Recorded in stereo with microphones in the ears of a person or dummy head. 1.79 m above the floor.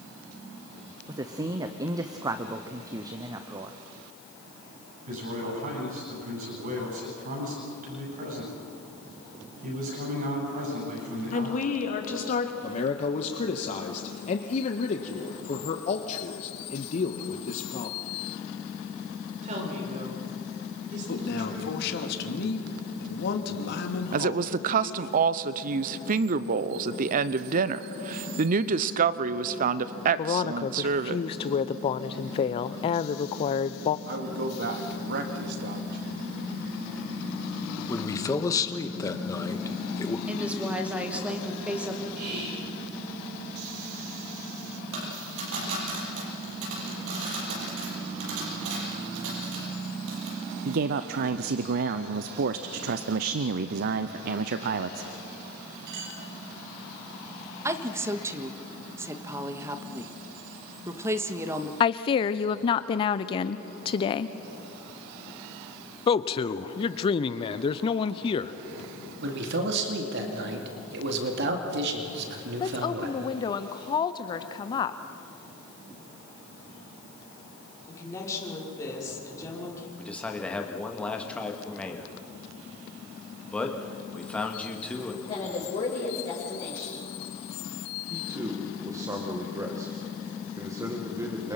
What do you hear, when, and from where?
1.1 s a man speaking: 20° right (ahead or behind), 0.9 m
5.1 s a man speaking: 55° right (ahead or behind), 9.5 m
11.3 s a woman speaking: 45° left (ahead or behind), 3 m
12.6 s a man speaking: 45° left (ahead or behind), 1.5 m
19.4 s a woman speaking: 40° right (ahead or behind), 6 m
21.1 s a man speaking: 70° left (ahead or behind), 3 m
24.1 s a woman speaking: 45° right (ahead or behind), 0.7 m
30.2 s a woman speaking: 25° left (ahead or behind), 0.6 m
34.1 s a man speaking: 60° right (ahead or behind), 2.5 m
37.9 s a man speaking: 25° left (ahead or behind), 1.7 m
40.3 s a woman speaking: 10° right (ahead or behind), 2.5 m
42.1 s whispering: 55° right (ahead or behind), 8.5 m
44.9 s a dropped coin: 80° right, 8 m
50.6 s a man speaking: 50° right (ahead or behind), 0.6 m
55.9 s a clink: 70° right (ahead or behind), 9 m
57.6 s a woman speaking: 15° right (ahead or behind), 1.7 m
61.8 s a woman speaking: 25° left (ahead or behind), 0.8 m
66.1 s a man speaking: 35° left (ahead or behind), 0.7 m
69.2 s a man speaking: 60° right (ahead or behind), 3 m
72.6 s a woman speaking: 20° left (ahead or behind), 1.2 m
77.9 s a woman speaking: 25° left (ahead or behind), 6.5 m
80.0 s a man speaking: 5° left (ahead or behind), 2 m
85.2 s a woman speaking: 25° left (ahead or behind), 6.5 m
88.1 s a man speaking: 20° right (ahead or behind), 2 m